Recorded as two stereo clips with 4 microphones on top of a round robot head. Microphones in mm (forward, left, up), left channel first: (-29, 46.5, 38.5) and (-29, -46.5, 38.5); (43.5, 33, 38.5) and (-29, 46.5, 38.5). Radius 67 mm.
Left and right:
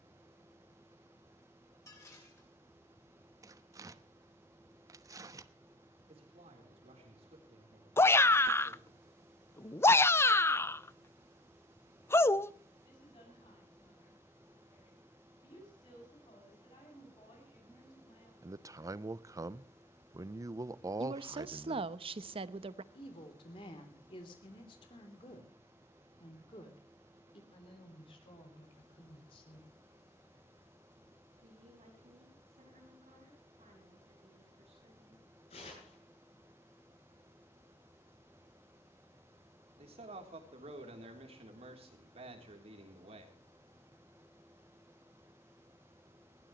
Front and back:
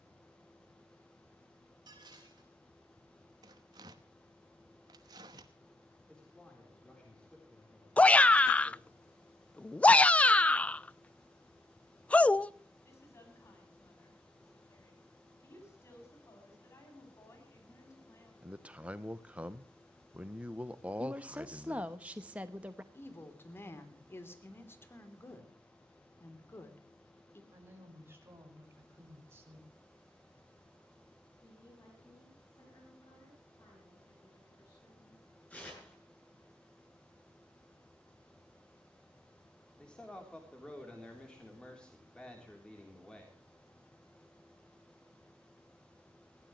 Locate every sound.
1.9 s dishes clattering: 145° left, 6 m
3.4 s tearing paper: 145° right, 1.1 m
6.1 s a man speaking: 90° right, 4 m
8.0 s a shout: 50° left, 0.6 m
12.8 s a woman speaking: 40° left, 7.5 m
18.4 s a man speaking: 125° right, 0.8 m
21.0 s a woman speaking: 115° right, 0.9 m
22.9 s a woman speaking: 50° left, 3 m
27.5 s a woman speaking: 115° left, 6 m
31.4 s a woman speaking: 65° right, 10 m
35.5 s tearing paper: 60° left, 9.5 m
39.8 s a man speaking: 90° right, 3.5 m